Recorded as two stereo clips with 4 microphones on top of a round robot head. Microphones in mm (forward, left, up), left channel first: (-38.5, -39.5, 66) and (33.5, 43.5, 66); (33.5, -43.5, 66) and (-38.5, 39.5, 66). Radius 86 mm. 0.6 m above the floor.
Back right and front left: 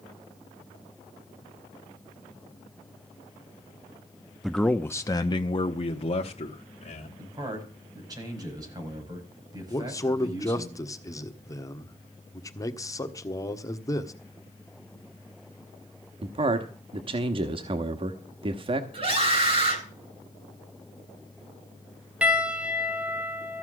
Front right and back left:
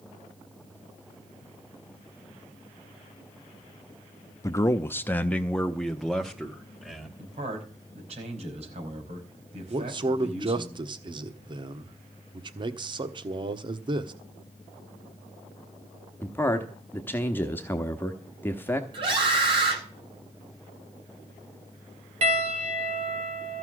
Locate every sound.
4.4 s a man speaking: 40° right, 0.7 m; by 7.1 s 145° right, 1.6 m
7.2 s a man speaking: 105° left, 5 m
9.7 s a man speaking: 170° left, 1.4 m
16.2 s a man speaking: 20° left, 1.1 m
18.9 s a scream: 85° left, 9 m
22.2 s a piano: 130° left, 2.5 m